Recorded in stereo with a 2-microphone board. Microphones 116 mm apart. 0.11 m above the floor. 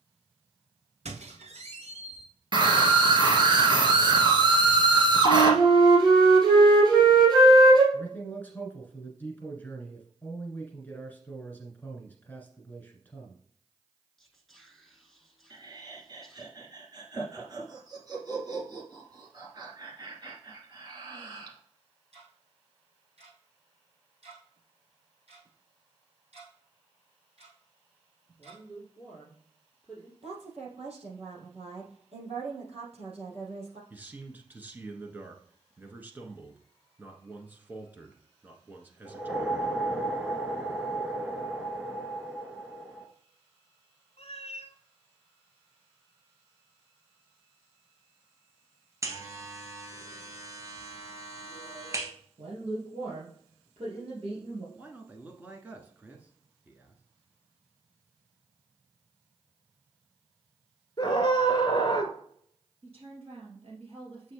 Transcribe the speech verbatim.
Everything looks hopeful for the depot journey if only we can get our stores and ponies past the glacier tongue. One lukewarm. That's a fair question, Blount replied, inverting the cocktail jug over his glass. He seemed to see in the dark, never stumbled, not once faltered, not once hesitated. One lukewarm, put in the beaten. Why don't they look like us, Chris? He asked. He turned round and beheld a female.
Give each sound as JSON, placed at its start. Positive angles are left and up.
{"t": 1.1, "sound": "a squeak", "side_deg": -70, "distance_m": 1.7}
{"t": 2.5, "sound": "a scream", "side_deg": -40, "distance_m": 1.9}
{"t": 5.2, "sound": "a flute", "side_deg": -40, "distance_m": 2.5}
{"t": 7.9, "sound": "a man speaking", "side_deg": 15, "distance_m": 1.6}
{"t": 14.2, "sound": "whispering", "side_deg": 0, "distance_m": 1.5}
{"t": 15.5, "sound": "laughter", "side_deg": -35, "distance_m": 2.0}
{"t": 22.1, "sound": "ticking", "side_deg": -60, "distance_m": 3.5}
{"t": 28.4, "sound": "a woman speaking", "side_deg": -10, "distance_m": 2.0}
{"t": 30.2, "sound": "a woman speaking", "side_deg": -65, "distance_m": 3.0}
{"t": 33.9, "sound": "a man speaking", "side_deg": -15, "distance_m": 1.1}
{"t": 39.0, "sound": "a whoosh", "side_deg": -10, "distance_m": 0.8}
{"t": 44.2, "sound": "a cat meowing", "side_deg": 65, "distance_m": 0.7}
{"t": 49.0, "sound": "a buzzer", "side_deg": -30, "distance_m": 1.4}
{"t": 52.4, "sound": "a woman speaking", "side_deg": -55, "distance_m": 3.0}
{"t": 54.8, "sound": "a man speaking", "side_deg": -15, "distance_m": 1.1}
{"t": 61.0, "sound": "a scream", "side_deg": 40, "distance_m": 1.4}
{"t": 62.8, "sound": "a woman speaking", "side_deg": -60, "distance_m": 2.5}